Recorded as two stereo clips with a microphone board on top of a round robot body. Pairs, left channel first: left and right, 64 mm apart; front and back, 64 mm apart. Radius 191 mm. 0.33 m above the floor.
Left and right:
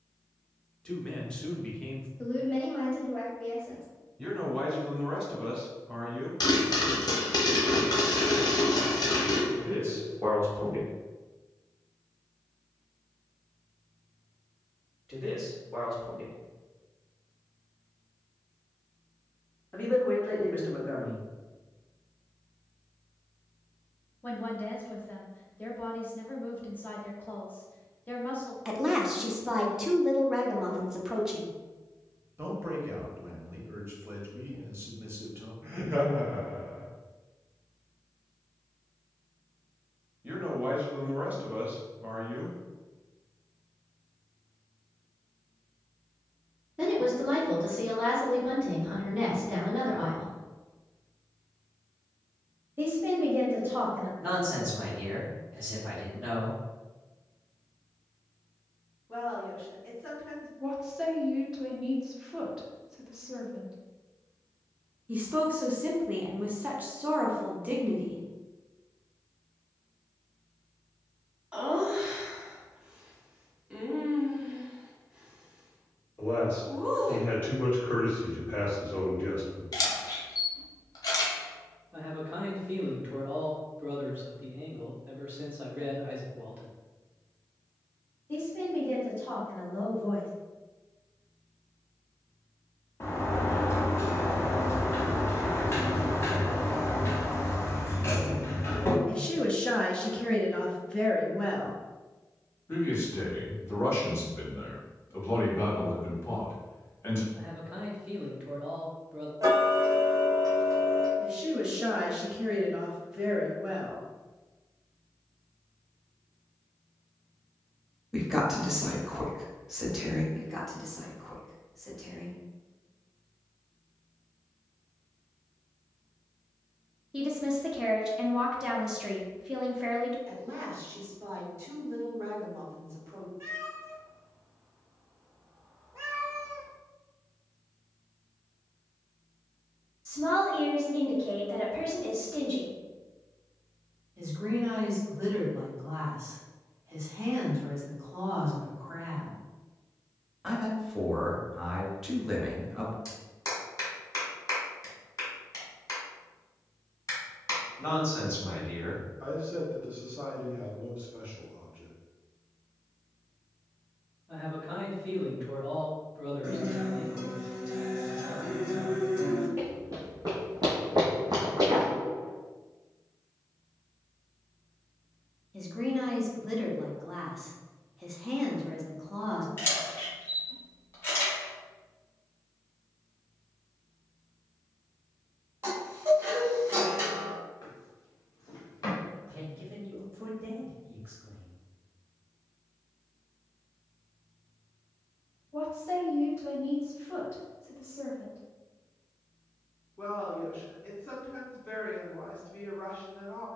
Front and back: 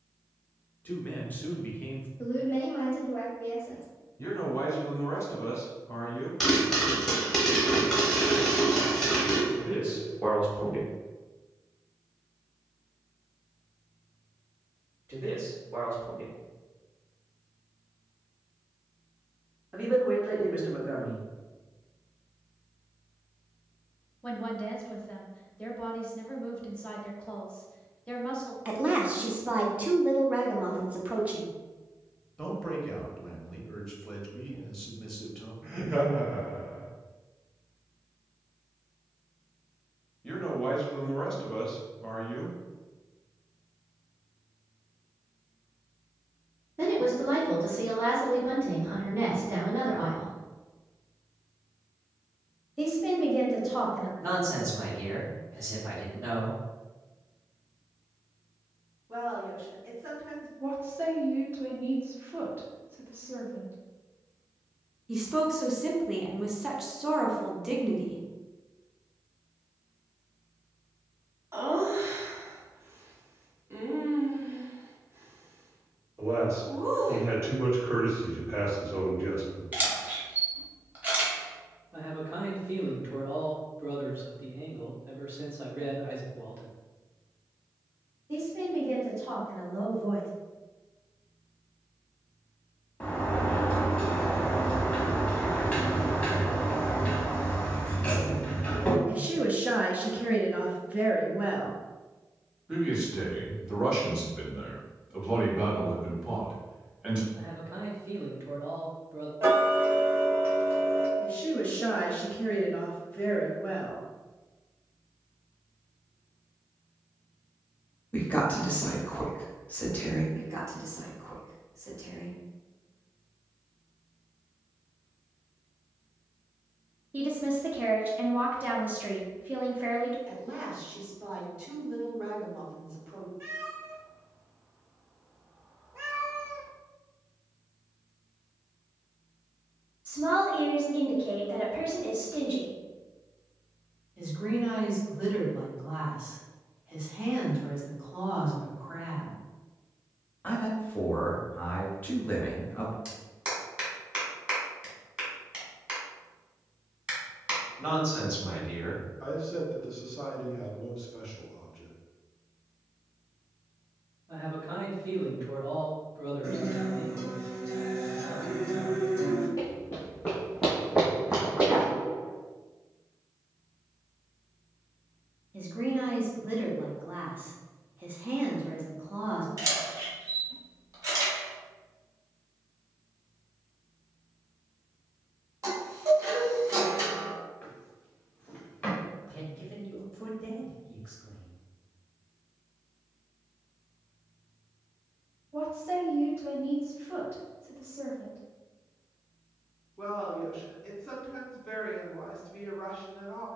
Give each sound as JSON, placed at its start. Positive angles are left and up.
{"t": 0.8, "sound": "a man speaking", "azimuth_deg": 25, "distance_m": 0.9}
{"t": 2.2, "sound": "a woman speaking", "azimuth_deg": 20, "distance_m": 1.3}
{"t": 4.2, "sound": "a man speaking", "azimuth_deg": -5, "distance_m": 1.2}
{"t": 6.4, "sound": "a pop", "azimuth_deg": 85, "distance_m": 0.8}
{"t": 9.5, "sound": "a man speaking", "azimuth_deg": -120, "distance_m": 1.3}
{"t": 15.1, "sound": "a man speaking", "azimuth_deg": 180, "distance_m": 1.9}
{"t": 19.7, "sound": "a man speaking", "azimuth_deg": 125, "distance_m": 1.3}
{"t": 24.2, "sound": "a woman speaking", "azimuth_deg": 55, "distance_m": 0.9}
{"t": 28.6, "sound": "a woman speaking", "azimuth_deg": -160, "distance_m": 0.9}
{"t": 32.4, "sound": "a man speaking", "azimuth_deg": -80, "distance_m": 1.0}
{"t": 35.6, "sound": "laughter", "azimuth_deg": -130, "distance_m": 1.9}
{"t": 40.2, "sound": "a man speaking", "azimuth_deg": -75, "distance_m": 1.1}
{"t": 46.8, "sound": "a woman speaking", "azimuth_deg": -155, "distance_m": 1.6}
{"t": 52.8, "sound": "a woman speaking", "azimuth_deg": -95, "distance_m": 1.2}
{"t": 54.2, "sound": "a man speaking", "azimuth_deg": -160, "distance_m": 1.5}
{"t": 59.1, "sound": "a woman speaking", "azimuth_deg": 150, "distance_m": 1.7}
{"t": 60.6, "sound": "a woman speaking", "azimuth_deg": -165, "distance_m": 1.1}
{"t": 65.1, "sound": "a woman speaking", "azimuth_deg": -105, "distance_m": 0.8}
{"t": 71.5, "sound": "laughter", "azimuth_deg": -160, "distance_m": 1.0}
{"t": 76.2, "sound": "a man speaking", "azimuth_deg": 145, "distance_m": 1.8}
{"t": 79.7, "sound": "a camera shutter", "azimuth_deg": 115, "distance_m": 0.6}
{"t": 81.9, "sound": "a man speaking", "azimuth_deg": -140, "distance_m": 1.3}
{"t": 88.3, "sound": "a woman speaking", "azimuth_deg": 145, "distance_m": 1.9}
{"t": 93.0, "sound": "a sliding door", "azimuth_deg": 65, "distance_m": 1.0}
{"t": 99.1, "sound": "a woman speaking", "azimuth_deg": 145, "distance_m": 0.9}
{"t": 102.7, "sound": "a man speaking", "azimuth_deg": 110, "distance_m": 1.7}
{"t": 107.3, "sound": "a man speaking", "azimuth_deg": -160, "distance_m": 1.2}
{"t": 109.4, "sound": "ticking", "azimuth_deg": -125, "distance_m": 0.9}
{"t": 111.2, "sound": "a woman speaking", "azimuth_deg": -30, "distance_m": 1.2}
{"t": 118.1, "sound": "a woman speaking", "azimuth_deg": -15, "distance_m": 1.1}
{"t": 120.3, "sound": "a woman speaking", "azimuth_deg": 175, "distance_m": 1.4}
{"t": 127.1, "sound": "a woman speaking", "azimuth_deg": -155, "distance_m": 0.9}
{"t": 130.3, "sound": "a woman speaking", "azimuth_deg": -120, "distance_m": 1.7}
{"t": 133.4, "sound": "a cat meowing", "azimuth_deg": -135, "distance_m": 1.4}
{"t": 140.1, "sound": "a woman speaking", "azimuth_deg": 145, "distance_m": 1.4}
{"t": 144.2, "sound": "a woman speaking", "azimuth_deg": -120, "distance_m": 1.6}
{"t": 150.4, "sound": "a man speaking", "azimuth_deg": -15, "distance_m": 1.1}
{"t": 153.1, "sound": "a clap", "azimuth_deg": 110, "distance_m": 1.6}
{"t": 157.8, "sound": "a man speaking", "azimuth_deg": 120, "distance_m": 1.8}
{"t": 159.2, "sound": "a man speaking", "azimuth_deg": -85, "distance_m": 1.4}
{"t": 164.3, "sound": "a man speaking", "azimuth_deg": -160, "distance_m": 1.8}
{"t": 166.4, "sound": "a guitar", "azimuth_deg": -160, "distance_m": 1.9}
{"t": 169.6, "sound": "running footsteps", "azimuth_deg": -35, "distance_m": 0.5}
{"t": 175.5, "sound": "a woman speaking", "azimuth_deg": 180, "distance_m": 1.1}
{"t": 179.6, "sound": "a camera shutter", "azimuth_deg": 145, "distance_m": 1.1}
{"t": 185.6, "sound": "a chime", "azimuth_deg": -145, "distance_m": 1.1}
{"t": 187.6, "sound": "a drawer", "azimuth_deg": 70, "distance_m": 0.6}
{"t": 189.3, "sound": "a man speaking", "azimuth_deg": -85, "distance_m": 1.2}
{"t": 195.5, "sound": "a woman speaking", "azimuth_deg": 130, "distance_m": 1.8}
{"t": 200.0, "sound": "a woman speaking", "azimuth_deg": 65, "distance_m": 1.6}